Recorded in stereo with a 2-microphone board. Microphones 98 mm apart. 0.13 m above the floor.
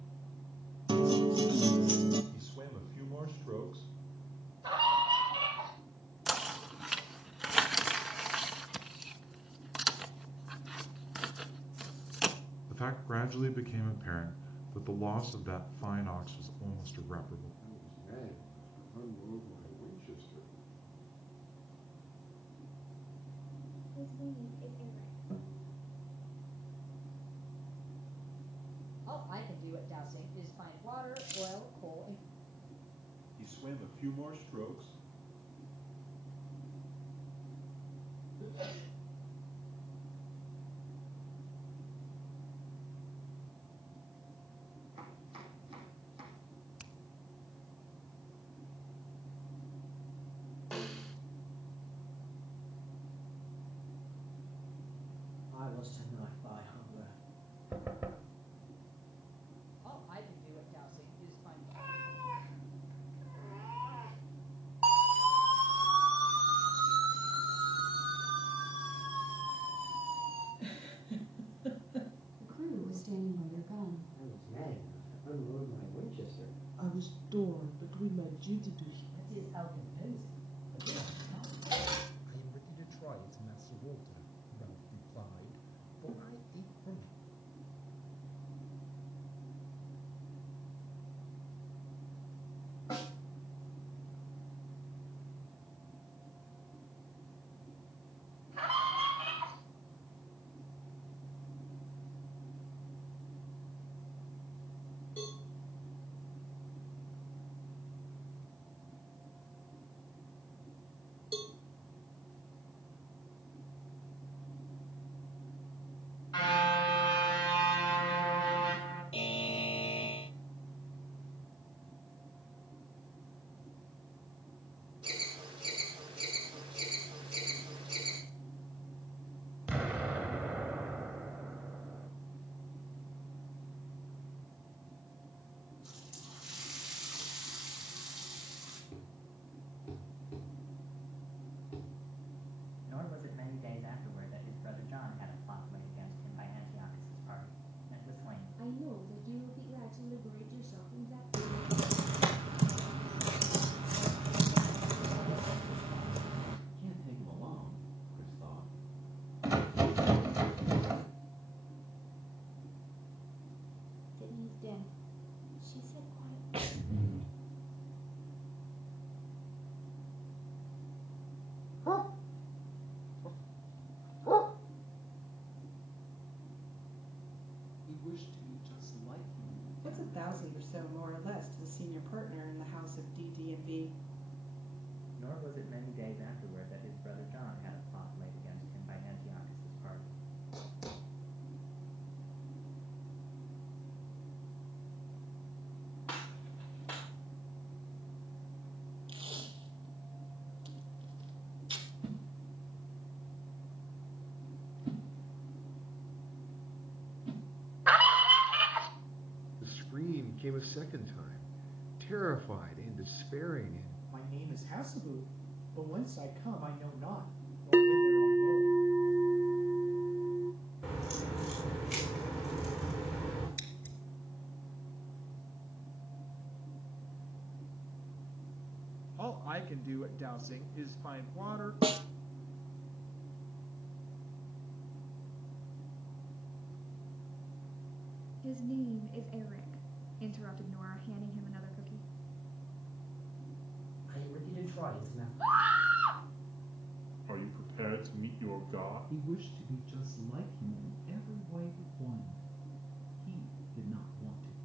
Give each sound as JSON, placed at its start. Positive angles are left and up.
{"t": 0.9, "sound": "a guitar", "side_deg": -55, "distance_m": 1.0}
{"t": 2.3, "sound": "a man speaking", "side_deg": -50, "distance_m": 4.5}
{"t": 4.6, "sound": "a scream", "side_deg": -50, "distance_m": 3.5}
{"t": 6.3, "sound": "knocking", "side_deg": -5, "distance_m": 0.8}
{"t": 12.7, "sound": "a man speaking", "side_deg": 15, "distance_m": 1.4}
{"t": 17.6, "sound": "a man speaking", "side_deg": 15, "distance_m": 7.5}
{"t": 23.9, "sound": "a woman speaking", "side_deg": 25, "distance_m": 10.0}
{"t": 25.3, "sound": "a guitar", "side_deg": 5, "distance_m": 7.0}
{"t": 29.1, "sound": "a woman speaking", "side_deg": -35, "distance_m": 4.5}
{"t": 31.2, "sound": "crumpling", "side_deg": -20, "distance_m": 6.0}
{"t": 33.4, "sound": "a man speaking", "side_deg": -75, "distance_m": 6.5}
{"t": 38.4, "sound": "a sneeze", "side_deg": -55, "distance_m": 5.0}
{"t": 45.0, "sound": "chopping", "side_deg": -70, "distance_m": 6.0}
{"t": 46.8, "sound": "a finger snap", "side_deg": -10, "distance_m": 0.9}
{"t": 50.7, "sound": "a snare drum", "side_deg": 5, "distance_m": 1.2}
{"t": 55.5, "sound": "a man speaking", "side_deg": -65, "distance_m": 4.0}
{"t": 57.7, "sound": "knocking", "side_deg": -25, "distance_m": 2.0}
{"t": 59.8, "sound": "a woman speaking", "side_deg": -15, "distance_m": 4.5}
{"t": 61.7, "sound": "a cat meowing", "side_deg": -25, "distance_m": 5.5}
{"t": 64.8, "sound": "a siren", "side_deg": -15, "distance_m": 6.5}
{"t": 70.6, "sound": "a giggle", "side_deg": 5, "distance_m": 4.5}
{"t": 72.4, "sound": "a woman speaking", "side_deg": -40, "distance_m": 5.5}
{"t": 74.2, "sound": "a man speaking", "side_deg": 20, "distance_m": 7.0}
{"t": 76.8, "sound": "a woman speaking", "side_deg": -45, "distance_m": 3.5}
{"t": 79.1, "sound": "a man speaking", "side_deg": -40, "distance_m": 3.5}
{"t": 80.8, "sound": "a dropped coin", "side_deg": -45, "distance_m": 4.0}
{"t": 82.3, "sound": "a man speaking", "side_deg": 35, "distance_m": 1.9}
{"t": 86.1, "sound": "a guitar", "side_deg": 10, "distance_m": 3.5}
{"t": 92.9, "sound": "a snare drum", "side_deg": 35, "distance_m": 8.5}
{"t": 98.6, "sound": "a scream", "side_deg": -80, "distance_m": 7.5}
{"t": 105.2, "sound": "a cowbell", "side_deg": 20, "distance_m": 7.5}
{"t": 111.3, "sound": "a cowbell", "side_deg": -75, "distance_m": 1.1}
{"t": 116.3, "sound": "a car horn", "side_deg": 40, "distance_m": 9.0}
{"t": 119.1, "sound": "a buzzer", "side_deg": 70, "distance_m": 0.5}
{"t": 125.0, "sound": "an alarm", "side_deg": -60, "distance_m": 5.5}
{"t": 129.7, "sound": "an explosion", "side_deg": -15, "distance_m": 1.9}
{"t": 135.8, "sound": "a running tap", "side_deg": -5, "distance_m": 3.5}
{"t": 138.9, "sound": "a thud", "side_deg": 20, "distance_m": 6.5}
{"t": 142.9, "sound": "a man speaking", "side_deg": -75, "distance_m": 7.0}
{"t": 148.6, "sound": "a woman speaking", "side_deg": -35, "distance_m": 4.5}
{"t": 151.3, "sound": "typing on a keyboard", "side_deg": -80, "distance_m": 2.0}
{"t": 156.7, "sound": "a man speaking", "side_deg": -75, "distance_m": 4.5}
{"t": 159.4, "sound": "a rattle", "side_deg": -35, "distance_m": 2.5}
{"t": 164.2, "sound": "a woman speaking", "side_deg": -25, "distance_m": 4.5}
{"t": 166.5, "sound": "breathing", "side_deg": -80, "distance_m": 2.5}
{"t": 171.9, "sound": "a dog barking", "side_deg": 30, "distance_m": 1.1}
{"t": 177.9, "sound": "a woman speaking", "side_deg": 10, "distance_m": 5.5}
{"t": 179.8, "sound": "a woman speaking", "side_deg": -70, "distance_m": 4.0}
{"t": 185.2, "sound": "a man speaking", "side_deg": -30, "distance_m": 2.5}
{"t": 190.5, "sound": "writing", "side_deg": 0, "distance_m": 7.0}
{"t": 196.1, "sound": "a gunshot", "side_deg": 15, "distance_m": 9.0}
{"t": 199.1, "sound": "tape being pulled", "side_deg": -65, "distance_m": 2.0}
{"t": 202.0, "sound": "a whoosh", "side_deg": -65, "distance_m": 3.5}
{"t": 207.9, "sound": "a scream", "side_deg": -15, "distance_m": 1.3}
{"t": 209.6, "sound": "a man speaking", "side_deg": -20, "distance_m": 1.4}
{"t": 214.1, "sound": "a man speaking", "side_deg": -75, "distance_m": 7.5}
{"t": 217.7, "sound": "a bell", "side_deg": -20, "distance_m": 0.9}
{"t": 220.8, "sound": "a crack", "side_deg": 0, "distance_m": 7.5}
{"t": 223.6, "sound": "scissors", "side_deg": 20, "distance_m": 2.0}
{"t": 229.2, "sound": "a woman speaking", "side_deg": -25, "distance_m": 1.2}
{"t": 231.8, "sound": "a snare drum", "side_deg": -75, "distance_m": 0.6}
{"t": 238.4, "sound": "a woman speaking", "side_deg": -10, "distance_m": 1.5}
{"t": 244.1, "sound": "a man speaking", "side_deg": 10, "distance_m": 10.0}
{"t": 245.4, "sound": "a scream", "side_deg": -15, "distance_m": 1.2}
{"t": 247.3, "sound": "a man speaking", "side_deg": -55, "distance_m": 2.5}
{"t": 249.1, "sound": "a woman speaking", "side_deg": -25, "distance_m": 2.5}